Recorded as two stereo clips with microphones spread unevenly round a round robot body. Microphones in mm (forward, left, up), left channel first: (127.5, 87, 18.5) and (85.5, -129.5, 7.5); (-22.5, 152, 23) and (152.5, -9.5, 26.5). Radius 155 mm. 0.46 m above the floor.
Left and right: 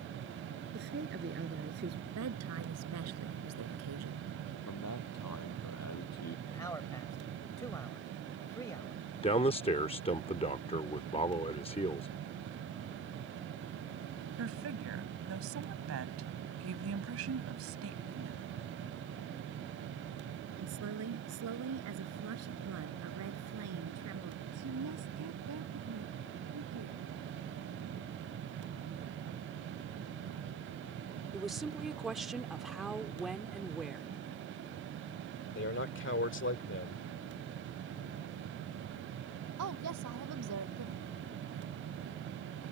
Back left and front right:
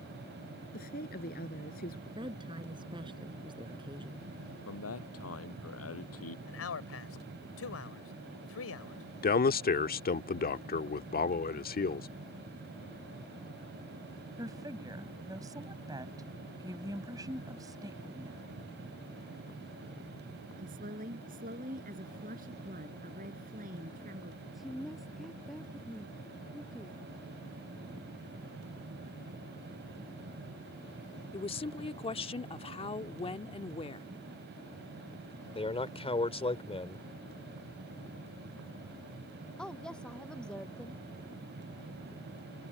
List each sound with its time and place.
0.7 s a woman speaking: 160° right
2.1 s a woman speaking: 120° right
4.7 s a man speaking: 115° left
6.5 s a man speaking: 160° left
9.2 s a man speaking: 135° left
14.4 s a woman speaking: 120° right
20.6 s a woman speaking: 110° right
24.4 s a woman speaking: 130° right
31.3 s a woman speaking: 175° left
35.5 s a man speaking: 80° left
39.6 s a woman speaking: 135° right